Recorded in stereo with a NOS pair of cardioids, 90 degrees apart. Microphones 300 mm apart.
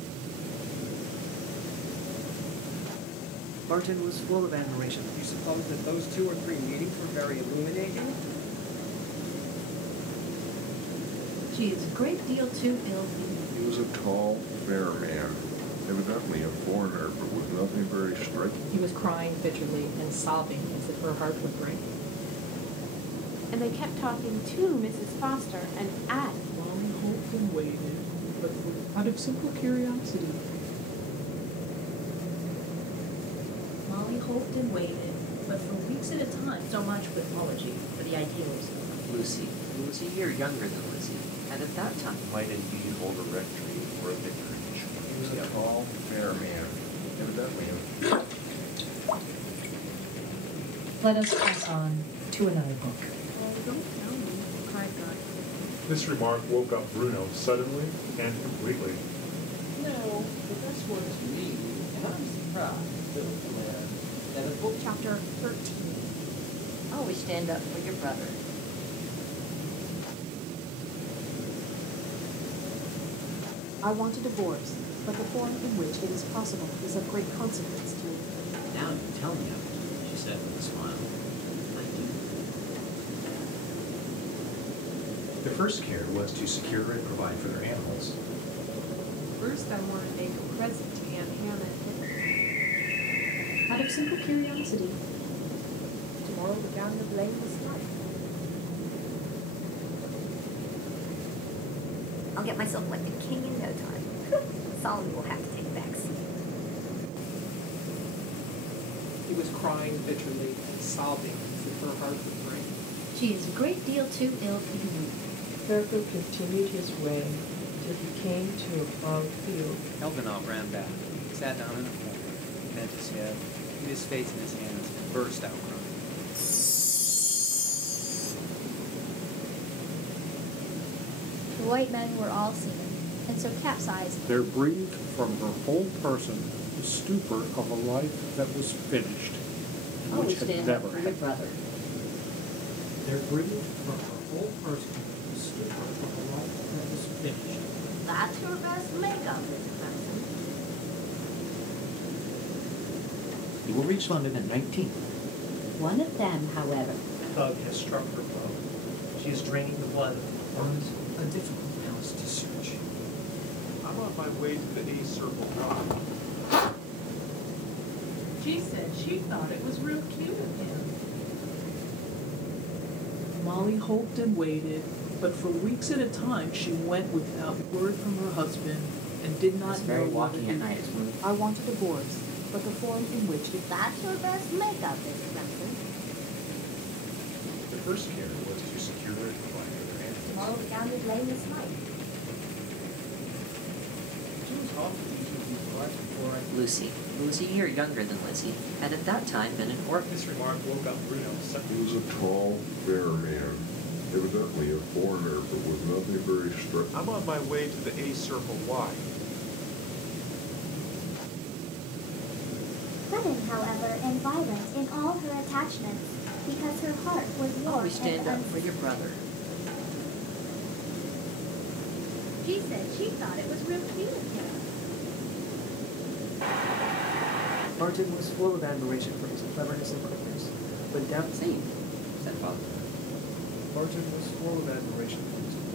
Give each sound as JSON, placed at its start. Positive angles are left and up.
{"t": 3.7, "sound": "a man speaking", "azimuth_deg": -65, "distance_m": 0.6}
{"t": 5.1, "sound": "a man speaking", "azimuth_deg": 35, "distance_m": 0.6}
{"t": 11.5, "sound": "a woman speaking", "azimuth_deg": -50, "distance_m": 0.9}
{"t": 13.6, "sound": "a man speaking", "azimuth_deg": -45, "distance_m": 0.6}
{"t": 18.7, "sound": "a woman speaking", "azimuth_deg": -50, "distance_m": 0.5}
{"t": 23.5, "sound": "a woman speaking", "azimuth_deg": 0, "distance_m": 0.7}
{"t": 26.5, "sound": "a woman speaking", "azimuth_deg": -40, "distance_m": 0.5}
{"t": 28.9, "sound": "a woman speaking", "azimuth_deg": -35, "distance_m": 0.5}
{"t": 33.9, "sound": "a woman speaking", "azimuth_deg": 65, "distance_m": 1.2}
{"t": 36.7, "sound": "a woman speaking", "azimuth_deg": -45, "distance_m": 1.0}
{"t": 39.1, "sound": "a man speaking", "azimuth_deg": -15, "distance_m": 0.7}
{"t": 42.2, "sound": "a man speaking", "azimuth_deg": -5, "distance_m": 0.8}
{"t": 45.1, "sound": "a man speaking", "azimuth_deg": 50, "distance_m": 1.0}
{"t": 48.0, "sound": "a splash", "azimuth_deg": 65, "distance_m": 0.8}
{"t": 51.0, "sound": "a woman speaking", "azimuth_deg": -25, "distance_m": 1.1}
{"t": 53.3, "sound": "a woman speaking", "azimuth_deg": 45, "distance_m": 0.6}
{"t": 55.9, "sound": "a man speaking", "azimuth_deg": 20, "distance_m": 0.7}
{"t": 59.8, "sound": "a woman speaking", "azimuth_deg": 20, "distance_m": 0.9}
{"t": 64.8, "sound": "a woman speaking", "azimuth_deg": -65, "distance_m": 0.5}
{"t": 66.9, "sound": "a woman speaking", "azimuth_deg": -5, "distance_m": 0.9}
{"t": 73.8, "sound": "a woman speaking", "azimuth_deg": -10, "distance_m": 0.6}
{"t": 78.7, "sound": "a man speaking", "azimuth_deg": 70, "distance_m": 1.3}
{"t": 85.4, "sound": "a man speaking", "azimuth_deg": 60, "distance_m": 1.3}
{"t": 89.4, "sound": "a woman speaking", "azimuth_deg": -60, "distance_m": 0.9}
{"t": 92.0, "sound": "a bird", "azimuth_deg": 60, "distance_m": 1.0}
{"t": 93.7, "sound": "a woman speaking", "azimuth_deg": 70, "distance_m": 0.9}
{"t": 96.2, "sound": "a woman speaking", "azimuth_deg": -35, "distance_m": 0.6}
{"t": 102.4, "sound": "a woman speaking", "azimuth_deg": 5, "distance_m": 0.7}
{"t": 109.3, "sound": "a woman speaking", "azimuth_deg": 60, "distance_m": 0.8}
{"t": 113.2, "sound": "a woman speaking", "azimuth_deg": -55, "distance_m": 0.9}
{"t": 115.7, "sound": "a woman speaking", "azimuth_deg": 25, "distance_m": 0.8}
{"t": 120.0, "sound": "a man speaking", "azimuth_deg": 0, "distance_m": 0.6}
{"t": 126.3, "sound": "a chime", "azimuth_deg": 40, "distance_m": 0.7}
{"t": 131.6, "sound": "a woman speaking", "azimuth_deg": -10, "distance_m": 0.5}
{"t": 134.3, "sound": "a man speaking", "azimuth_deg": -5, "distance_m": 0.5}
{"t": 140.1, "sound": "a woman speaking", "azimuth_deg": 25, "distance_m": 0.5}
{"t": 143.1, "sound": "a man speaking", "azimuth_deg": 65, "distance_m": 1.3}
{"t": 148.1, "sound": "a woman speaking", "azimuth_deg": -55, "distance_m": 0.8}
{"t": 153.7, "sound": "a man speaking", "azimuth_deg": 20, "distance_m": 0.5}
{"t": 155.8, "sound": "a woman speaking", "azimuth_deg": 15, "distance_m": 0.6}
{"t": 157.2, "sound": "a man speaking", "azimuth_deg": 55, "distance_m": 1.1}
{"t": 160.5, "sound": "a man speaking", "azimuth_deg": 70, "distance_m": 1.1}
{"t": 163.8, "sound": "a man speaking", "azimuth_deg": 70, "distance_m": 0.9}
{"t": 165.4, "sound": "a zipper", "azimuth_deg": 55, "distance_m": 0.9}
{"t": 168.4, "sound": "a woman speaking", "azimuth_deg": 65, "distance_m": 1.3}
{"t": 173.4, "sound": "a woman speaking", "azimuth_deg": 0, "distance_m": 0.6}
{"t": 179.6, "sound": "a man speaking", "azimuth_deg": -45, "distance_m": 0.7}
{"t": 181.2, "sound": "a woman speaking", "azimuth_deg": -10, "distance_m": 0.6}
{"t": 183.7, "sound": "a woman speaking", "azimuth_deg": -15, "distance_m": 0.6}
{"t": 187.7, "sound": "a man speaking", "azimuth_deg": -30, "distance_m": 1.0}
{"t": 190.2, "sound": "a woman speaking", "azimuth_deg": 60, "distance_m": 1.3}
{"t": 194.5, "sound": "a man speaking", "azimuth_deg": -60, "distance_m": 0.9}
{"t": 196.5, "sound": "a man speaking", "azimuth_deg": -50, "distance_m": 0.7}
{"t": 200.1, "sound": "a man speaking", "azimuth_deg": 30, "distance_m": 0.8}
{"t": 201.7, "sound": "a man speaking", "azimuth_deg": 40, "distance_m": 0.7}
{"t": 206.9, "sound": "a man speaking", "azimuth_deg": 0, "distance_m": 0.7}
{"t": 213.1, "sound": "a woman speaking", "azimuth_deg": 5, "distance_m": 0.6}
{"t": 217.7, "sound": "a woman speaking", "azimuth_deg": -50, "distance_m": 0.6}
{"t": 222.4, "sound": "a woman speaking", "azimuth_deg": -30, "distance_m": 0.7}
{"t": 226.4, "sound": "an explosion", "azimuth_deg": -35, "distance_m": 1.2}
{"t": 227.8, "sound": "a man speaking", "azimuth_deg": 10, "distance_m": 0.6}
{"t": 231.3, "sound": "a man speaking", "azimuth_deg": -30, "distance_m": 0.7}
{"t": 233.7, "sound": "a man speaking", "azimuth_deg": 30, "distance_m": 0.8}